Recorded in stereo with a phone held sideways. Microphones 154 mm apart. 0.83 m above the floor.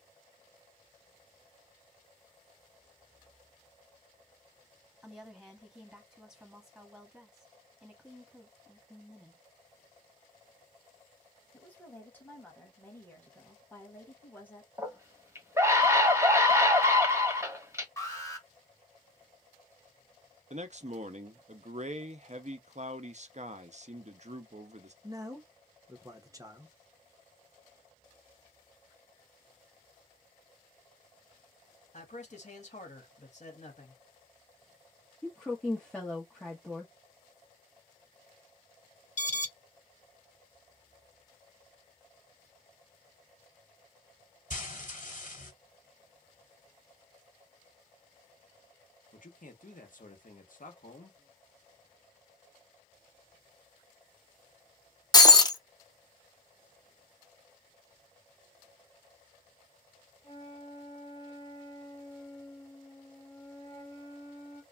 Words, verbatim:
On the other hand, he came back to us from Moscow well-dressed, in a clean coat and clean linen. It was related to my mother, many years ago, by a lady who was at... The next morning, a gray, heavy, cloudy sky seemed to droop over the... No, replied the child. I pressed his hands harder, but said nothing. You croaking fellow, cried Thorpe. But you can't do that sort of thing at Stockholm.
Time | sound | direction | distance
5.0 | a woman speaking | 5° right (ahead or behind) | 1.3 m
11.5 | a woman speaking | 10° left (ahead or behind) | 1.4 m
14.8 | a scream | 15° right (ahead or behind) | 1.1 m
18.0 | an alarm | 20° left (ahead or behind) | 1.5 m
20.5 | a man speaking | 50° right (ahead or behind) | 0.5 m
25.0 | a man speaking | 20° right (ahead or behind) | 0.8 m
31.9 | a man speaking | 50° left (ahead or behind) | 1.4 m
35.2 | a woman speaking | 5° left (ahead or behind) | 0.7 m
39.2 | an alarm | 55° left (ahead or behind) | 0.6 m
44.5 | frying | 55° left (ahead or behind) | 1.3 m
49.1 | a man speaking | 60° left (ahead or behind) | 1.0 m
55.1 | breaking glass | 25° left (ahead or behind) | 0.5 m
60.2 | a flute | 35° left (ahead or behind) | 0.9 m